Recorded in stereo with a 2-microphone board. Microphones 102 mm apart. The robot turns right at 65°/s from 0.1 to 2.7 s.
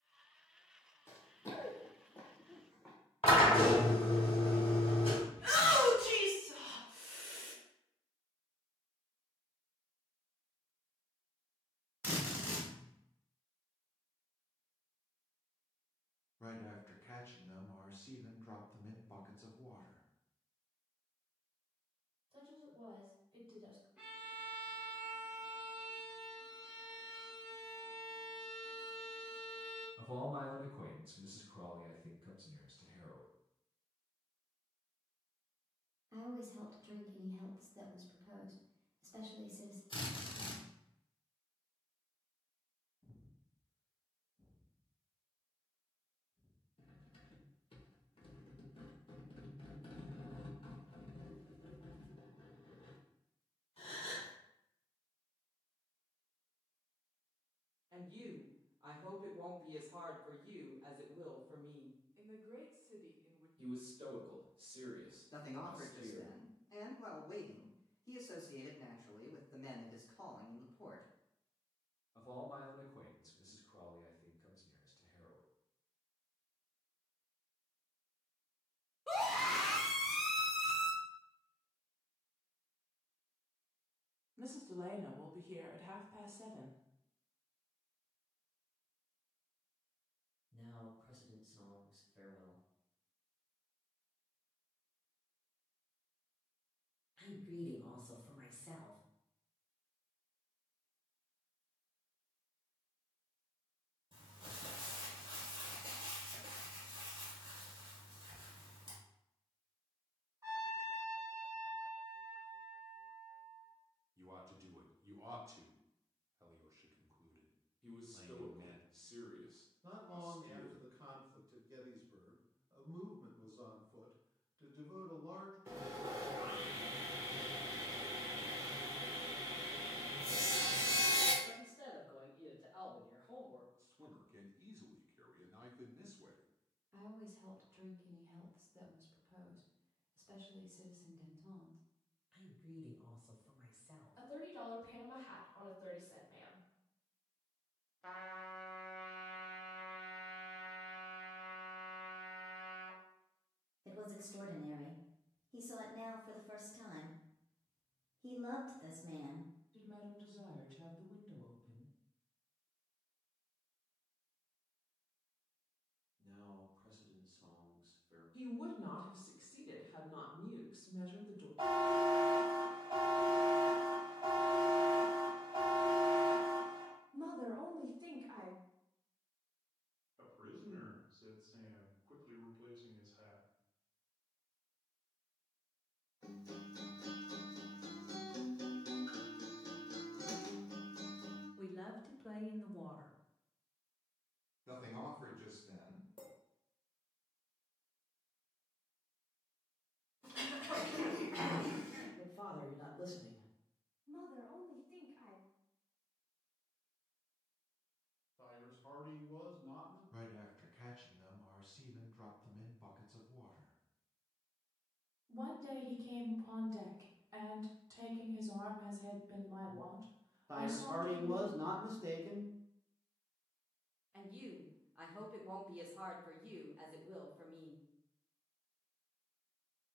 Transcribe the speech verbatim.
Right after catching them, our seamen dropped them in buckets of water. Such as it was, it did us good. Of all my own acquaintance, Missus Crawley, I think, comes nearest to heroin. I always helped drink any healths that was proposed, especially citizens. And you, I hope it won't be as hard for you as it will for me. In the great city in which he was stoical, serious, nothing offered just then, and while waiting, he associated naturally with the men of his calling in the port. Of all my own acquaintance, Missus Crawley, I think, comes nearest to heroin. Missus Delano will be here at half past seven. Now, President Songs, farewell. I'm grieving also for myself. You ought to do it. You ought to, Alyosha concluded. He was stoical, serious. Not long after the conflict at Gettysburg, a movement was on foot to devote a large... But instead of going either to Albany or Homeward, a swimmer can easily carry a knife in this way. I always helped drink any healths that was proposed, especially Citizen Danton. I'm greedy also for myself. A thirty dollar Panama hat on a thirty cent man. It was extraordinary. He saw it now for the first time. He loved this man. Did Madame desire to have the window open? Now, President Songs, farewell. He would not have succeeded had not Mewks measured the door. Mother, only think I... A prisoner, said Sam, quickly replacing his hat. We love to play in the water. Nothing offered just then. But Father, you're not listening. Mother, only think I... Cyrus Hardy was not... Right after catching them, our seamen dropped them in buckets of water. One day he came upon deck, and, taking his arm as had been my wont, Cyrus Hardy was not mistaken. And you, I hope it won't be as hard for you as it will for me.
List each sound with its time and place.
1.1 s running footsteps: 30° left (ahead or behind), 0.9 m; by 3.0 s 5° left (ahead or behind), 1.5 m
3.2 s a drill: 70° left (ahead or behind), 1.6 m
5.3 s a shout: 10° right (ahead or behind), 2 m
12.0 s a drill: 20° right (ahead or behind), 1.0 m
16.4 s a man speaking: 25° left (ahead or behind), 0.7 m
22.3 s a woman speaking: 60° right (ahead or behind), 2.0 m
24.0 s a violin: 10° right (ahead or behind), 1.0 m
30.0 s a man speaking: 65° right (ahead or behind), 2 m
36.1 s a woman speaking: 30° right (ahead or behind), 1.2 m
39.9 s a drill: 55° left (ahead or behind), 0.7 m
43.0 s breathing: 30° right (ahead or behind), 0.9 m
46.8 s cutlery clinking: 65° left (ahead or behind), 0.7 m
53.8 s a gasp: 70° left (ahead or behind), 1.6 m
57.9 s a woman speaking: 45° right (ahead or behind), 1.1 m
62.2 s a woman speaking: 30° right (ahead or behind), 1.0 m
63.6 s a man speaking: 60° right (ahead or behind), 1.5 m
65.3 s a man speaking: 35° left (ahead or behind), 1.0 m
72.2 s a man speaking: 35° left (ahead or behind), 1.0 m
79.1 s a scream: centre (ahead or behind), 0.9 m
84.4 s a woman speaking: 25° right (ahead or behind), 0.7 m
90.5 s a man speaking: centre (ahead or behind), 2 m
97.2 s a woman speaking: 10° left (ahead or behind), 1.4 m
104.1 s crumpling: 55° right (ahead or behind), 1.3 m
110.4 s a trumpet: 30° right (ahead or behind), 1.0 m
114.2 s a man speaking: 30° right (ahead or behind), 0.7 m
117.8 s a man speaking: 5° left (ahead or behind), 1.2 m
119.8 s a man speaking: 35° right (ahead or behind), 1.4 m
125.7 s sawing: 30° right (ahead or behind), 0.6 m
131.4 s a man speaking: 45° left (ahead or behind), 1.5 m
133.8 s a man speaking: 25° right (ahead or behind), 0.8 m
136.9 s a woman speaking: 25° right (ahead or behind), 1.1 m
142.3 s a woman speaking: 5° right (ahead or behind), 2.0 m
144.2 s a woman speaking: 40° left (ahead or behind), 1.6 m
148.0 s a trumpet: 5° left (ahead or behind), 1.0 m
153.8 s a woman speaking: 35° right (ahead or behind), 0.8 m
159.7 s a woman speaking: centre (ahead or behind), 2 m
166.2 s a man speaking: 45° right (ahead or behind), 1.5 m
168.3 s a woman speaking: 50° left (ahead or behind), 1.1 m
171.6 s a buzzer: 55° right (ahead or behind), 1.0 m
177.1 s a woman speaking: 40° right (ahead or behind), 1.0 m
180.2 s a man speaking: 45° right (ahead or behind), 1.6 m
186.2 s a guitar: 40° left (ahead or behind), 1.0 m
191.6 s a woman speaking: centre (ahead or behind), 0.8 m
194.7 s a man speaking: 25° right (ahead or behind), 1.3 m
196.2 s a clink: 55° left (ahead or behind), 1.0 m
200.2 s throat clearing: 15° right (ahead or behind), 1.8 m
202.2 s a man speaking: 45° left (ahead or behind), 1.1 m
204.1 s a woman speaking: 10° right (ahead or behind), 1.9 m
208.4 s a man speaking: 30° left (ahead or behind), 1.2 m
210.1 s a man speaking: centre (ahead or behind), 1.9 m
215.3 s a woman speaking: 35° right (ahead or behind), 1.1 m
220.5 s a man speaking: 30° right (ahead or behind), 0.7 m
224.1 s a woman speaking: 10° right (ahead or behind), 0.9 m